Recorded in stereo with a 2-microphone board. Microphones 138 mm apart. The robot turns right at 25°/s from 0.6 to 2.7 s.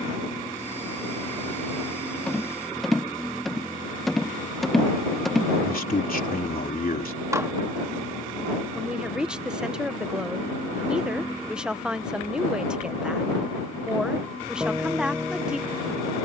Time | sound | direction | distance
2.3 | a rattle | 10° left (ahead or behind) | ?
5.6 | a man speaking | 85° left | ?
7.3 | dishes clattering | 20° right (ahead or behind) | ?
8.8 | a woman speaking | 5° right (ahead or behind) | ?
14.6 | a guitar | 10° right (ahead or behind) | ?